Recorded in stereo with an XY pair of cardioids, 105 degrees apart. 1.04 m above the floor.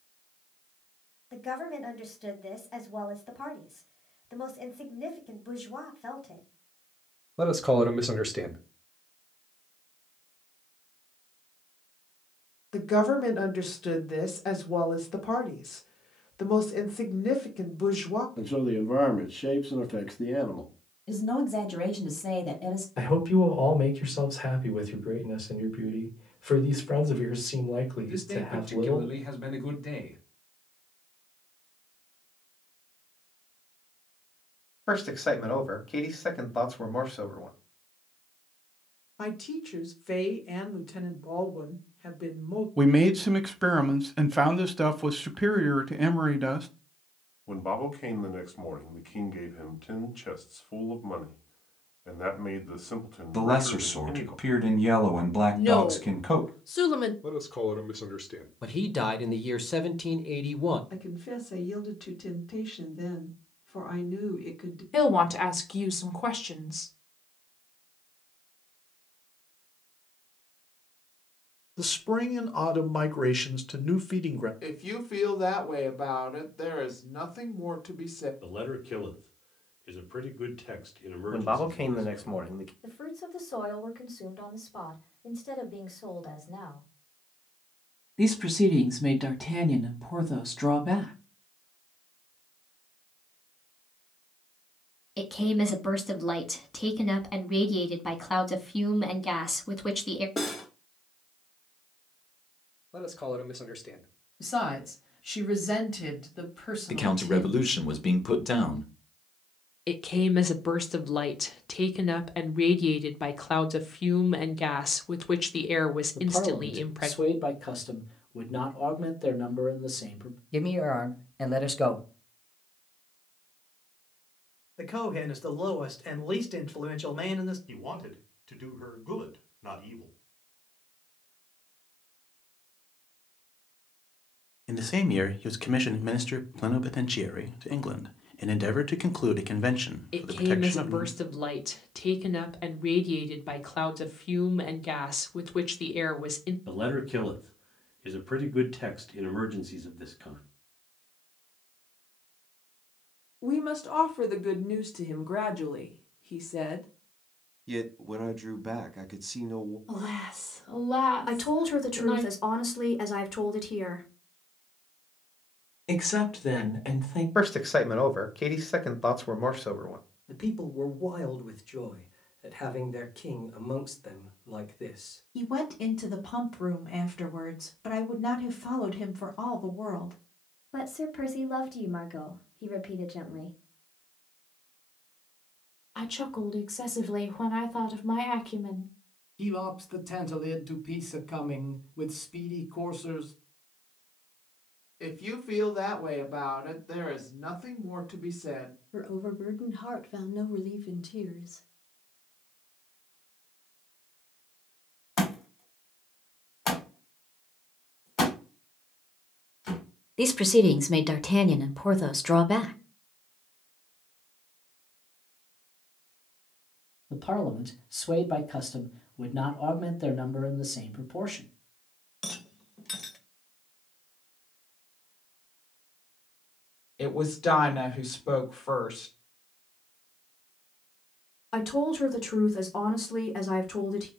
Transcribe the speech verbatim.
The government understood this as well as the parties. The most insignificant bourgeois felt it. Let us call it a misunderstanding. The government understood this as well as the parties. The most insignificant bourgeois. And so the environment shapes and affects the animal. It is no exaggeration to say that it is. I hope you will all make yourselves happy with your greatness and your beauty, for these friends of yours seem likely this to have little. This day particularly has been a good day. First excitement over, Katie's second thoughts were more sober one. My teachers, Faye and Lieutenant Baldwin, have been most... We made some experiments and found the stuff was superior to emery dust. When Babo came the next morning, the king gave him tin chests full of money, and that made the simpleton... The lesser sort appeared in yellow and black no. dogskin coat. Suleiman! Let us call it a misunderstanding. But he died in the year seventeen eighty-one. I confess I yielded to temptation then, for I knew it could... He'll want to ask you some questions. The spring and autumn migrations to new feeding grounds. If you feel that way about it, there is nothing more to be said. The letter killeth is a pretty good text in emergency. When Babo came the next morning, the... the fruits of the soil were consumed on the spot, instead of being sold as now. These proceedings made D'Artagnan and Porthos draw back. It came as a burst of light, taken up and radiated by clouds of fume and gas with which the air... Let us call it a misunderstanding. Besides, she resented the personal... The counter-revolution was being put down. It came as a burst of light, taken up and radiated by clouds of fume and gas with which the air was the instantly impregnated. Swayed by custom, would not augment their number in the same... Give me your arm, and let us go. The Kohen is the lowest and least influential man in this... He wanted to do her good, not evil. In the same year, he was commissioned Minister Plenipotentiary to England and endeavored to conclude a convention for the protection of... It came as a burst of light, taken up and radiated by clouds of fume and gas with which the air was in... The letter killeth is a pretty good text in emergencies of this kind. We must offer the good news to him gradually, he said. Yet, when I drew back, I could see no... Alas, alas. I told her the truth I... as honestly as I have told it here. Accept then, and think... First excitement over, Katie's second thoughts were more sober one. The people were wild with joy at having their king amongst them like this. He went into the pump room afterwards, but I would not have followed him for all the world. But Sir Percy loved you, Margot, he repeated gently. I chuckled excessively when I thought of my acumen. Pelops the Tantalid to peace a-coming, with speedy coursers. If you feel that way about it, there is nothing more to be said. Her overburdened heart found no relief in tears. These proceedings made D'Artagnan and Porthos draw back. The Parliament, swayed by custom, would not augment their number in the same proportion. It was Dinah who spoke first. I told her the truth as honestly as I have told it.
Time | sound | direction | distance
1.3 | a woman speaking | 40° left | 1.3 m
7.4 | a man speaking | straight ahead | 0.5 m
12.7 | a woman speaking | 65° left | 1.0 m
18.4 | a man speaking | 30° left | 1.0 m
21.1 | a woman speaking | 50° left | 1.4 m
23.0 | a man speaking | 65° left | 1.3 m
28.1 | a man speaking | 60° left | 1.4 m
34.9 | a man speaking | 40° left | 1.1 m
39.2 | a woman speaking | 55° left | 1.1 m
42.8 | a man speaking | 10° right | 0.5 m
47.5 | a man speaking | 40° left | 1.0 m
53.3 | a man speaking | 20° left | 0.7 m
55.5 | a woman speaking | 65° left | 0.5 m
57.2 | a man speaking | 40° left | 0.6 m
58.6 | a man speaking | 30° left | 0.6 m
60.9 | a woman speaking | 65° left | 1.0 m
64.9 | a woman speaking | 50° left | 0.8 m
71.8 | a man speaking | 35° left | 0.6 m
74.6 | a woman speaking | 60° left | 0.9 m
78.4 | a man speaking | 70° left | 1.1 m
81.3 | a man speaking | 30° left | 0.8 m
82.8 | a woman speaking | 70° left | 1.3 m
88.2 | a woman speaking | 25° left | 0.9 m
95.2 | a woman speaking | 30° left | 1.1 m
100.4 | cutlery clinking | 30° left | 0.9 m
102.9 | a man speaking | 40° left | 0.9 m
104.4 | a woman speaking | 50° left | 1.4 m
106.9 | a man speaking | 45° left | 0.7 m
109.9 | a woman speaking | 45° left | 0.5 m
116.2 | a man speaking | 50° left | 0.8 m
120.5 | a man speaking | 20° left | 0.6 m
124.8 | a man speaking | 50° left | 1.0 m
127.7 | a man speaking | 40° left | 1.3 m
134.7 | a man speaking | 45° left | 0.5 m
140.1 | a woman speaking | 65° left | 0.7 m
146.7 | a man speaking | 20° left | 0.8 m
153.4 | a woman speaking | 65° left | 0.5 m
157.7 | a man speaking | 10° right | 0.6 m
159.9 | a woman speaking | 55° left | 1.1 m
161.3 | a woman speaking | 55° left | 1.0 m
165.9 | a woman speaking | 60° left | 1.0 m
167.3 | a man speaking | 30° left | 0.7 m
170.3 | a man speaking | 50° left | 0.9 m
175.3 | a woman speaking | 65° left | 0.8 m
180.7 | a woman speaking | 65° left | 0.6 m
185.9 | a woman speaking | 50° left | 0.9 m
189.4 | a man speaking | 35° left | 1.2 m
195.0 | a woman speaking | 70° left | 1.0 m
198.9 | a woman speaking | 70° left | 0.8 m
205.2 | a thud | 65° left | 1.4 m
210.2 | a woman speaking | 25° left | 0.6 m
217.1 | a man speaking | 45° left | 1.4 m
222.2 | a rattle | 30° left | 0.7 m
227.0 | a woman speaking | 70° left | 1.2 m
231.5 | a woman speaking | 55° left | 0.9 m